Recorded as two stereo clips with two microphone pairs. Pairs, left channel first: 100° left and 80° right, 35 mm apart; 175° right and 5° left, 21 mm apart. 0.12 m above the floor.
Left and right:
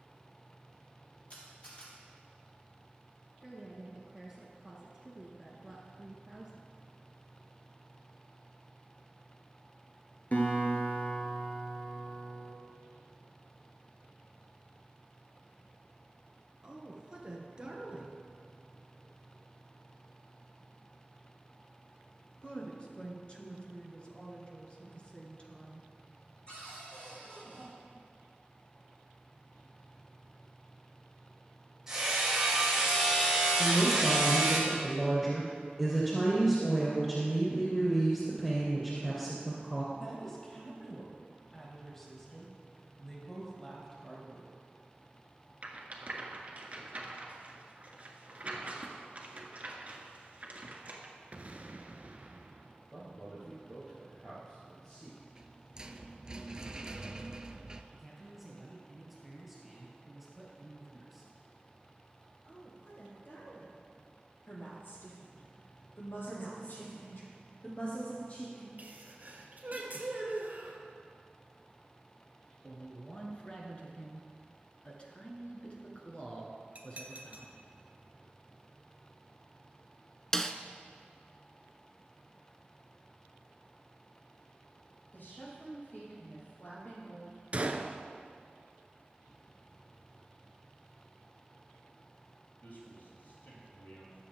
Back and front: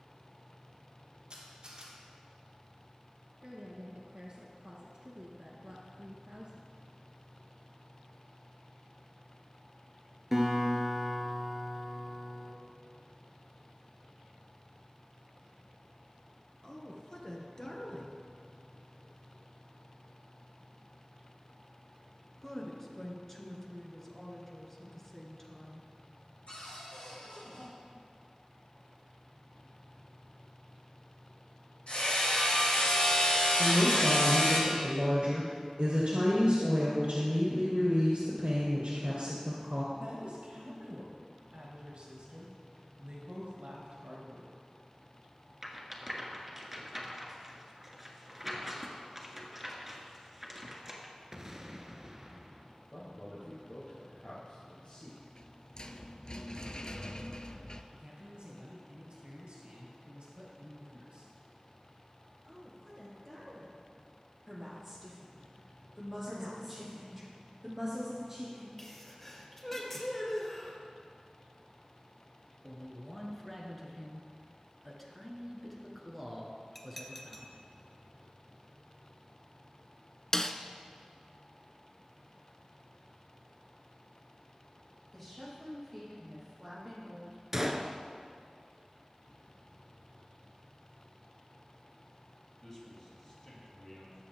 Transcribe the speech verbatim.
Surely I didn't declare so positively, but block three thousand. Oh, what a darling. Good, explained two or three of his auditors at the same time. The most common, the larger, is a Chinese oil which immediately relieves the pain which capsicum causes. That is capital, added her sister, and they both laughed heartily. But what if we built a house at sea? Captain was a young, inexperienced man who was put in the nurse. Oh, what a darling! Her mouth stiffened. The muscles of the cheek. The muscles of the cheek. Only one fragment of him, a tiny bit of a claw, was ever found. His shuffling feet and their flapping old. This was distinctly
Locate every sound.
1.3 s a camera shutter: 50° left, 3.5 m
3.4 s a woman speaking: 10° left, 1.5 m
10.3 s a guitar: 80° left, 2 m
16.6 s a woman speaking: 130° right, 1.9 m
22.4 s a woman speaking: 125° left, 1.7 m
26.5 s a cupboard door: 160° left, 3.5 m
31.9 s hammering: 155° right, 3.5 m
33.6 s a woman speaking: 20° left, 3 m
39.9 s a woman speaking: 25° left, 4 m
45.6 s a rattle: 75° right, 1.7 m
51.3 s an explosion: 55° right, 1.0 m
52.9 s a man speaking: 175° left, 3 m
55.2 s a rattle: 140° right, 0.7 m
57.9 s a man speaking: 5° left, 2.5 m
62.4 s a woman speaking: 115° left, 2.5 m
64.5 s a woman speaking: 90° left, 4 m
66.3 s a woman speaking: 70° left, 2.0 m
68.8 s a sneeze: 110° right, 3 m
72.6 s a man speaking: 105° left, 1.9 m
76.8 s dishes clattering: 95° right, 1.4 m
80.3 s a snare drum: 165° left, 0.5 m
85.1 s a woman speaking: 100° left, 4.5 m
87.5 s a gunshot: 60° right, 0.7 m
92.6 s a man speaking: 120° left, 4 m